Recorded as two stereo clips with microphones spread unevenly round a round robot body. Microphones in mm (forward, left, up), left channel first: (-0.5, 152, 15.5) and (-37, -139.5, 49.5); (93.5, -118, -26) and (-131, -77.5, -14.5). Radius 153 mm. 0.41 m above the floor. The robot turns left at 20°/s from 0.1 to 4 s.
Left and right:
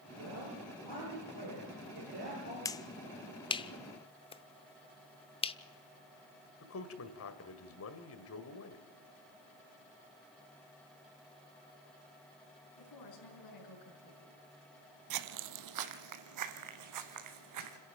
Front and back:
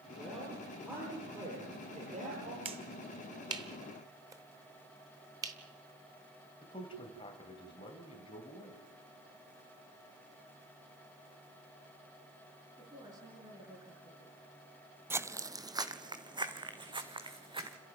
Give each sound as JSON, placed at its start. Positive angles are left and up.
{"t": 0.2, "sound": "a man speaking", "azimuth_deg": -95, "distance_m": 9.0}
{"t": 2.6, "sound": "a finger snap", "azimuth_deg": 130, "distance_m": 0.7}
{"t": 6.6, "sound": "a man speaking", "azimuth_deg": 55, "distance_m": 1.8}
{"t": 12.8, "sound": "a woman speaking", "azimuth_deg": 95, "distance_m": 4.5}
{"t": 15.1, "sound": "footsteps", "azimuth_deg": -110, "distance_m": 0.7}